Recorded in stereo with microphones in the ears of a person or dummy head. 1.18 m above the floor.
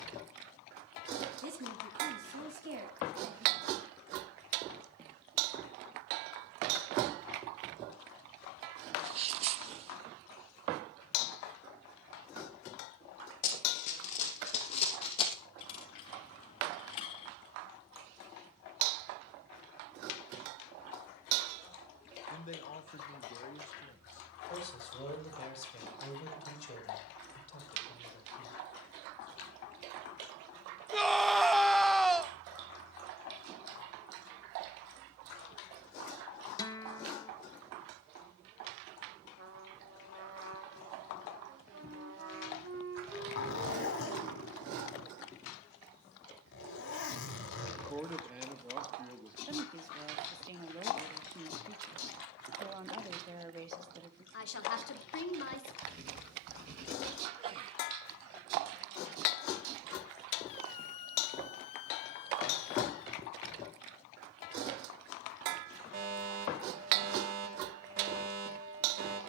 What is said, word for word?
This makes me so scared. They offered me various drinks. Horses roared the bear spit over the two children and tucked it under their feet. The court of Anne of Austria was some of these laws sustain a low order of human creatures. While on others there are races that are... I shall have to bring my...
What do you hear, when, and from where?
1.4 s a woman speaking: 55° right (ahead or behind), 7 m
9.0 s a sneeze: 30° right (ahead or behind), 0.7 m
13.4 s running footsteps: 50° left (ahead or behind), 3 m; by 15.4 s 30° left (ahead or behind), 3 m
15.6 s a dropped coin: 25° left (ahead or behind), 0.6 m
22.3 s a man speaking: 45° left (ahead or behind), 1.1 m
24.5 s a man speaking: 35° left (ahead or behind), 5.5 m
30.9 s a scream: centre (ahead or behind), 1.1 m
36.6 s a guitar: 25° left (ahead or behind), 1.8 m
39.4 s a trumpet: 75° right (ahead or behind), 3 m
41.5 s a flute: 80° right, 4.5 m
43.0 s a zipper: 70° left (ahead or behind), 2.5 m
47.8 s a man speaking: 10° right (ahead or behind), 1.7 m
49.5 s a woman speaking: 25° right (ahead or behind), 1.4 m
54.3 s a woman speaking: 70° left (ahead or behind), 2.5 m
55.8 s writing: 60° right (ahead or behind), 3.5 m
57.2 s a sneeze: 30° right (ahead or behind), 1.1 m
60.5 s a squeak: 35° left (ahead or behind), 0.6 m
65.9 s a fire alarm: 55° right (ahead or behind), 7 m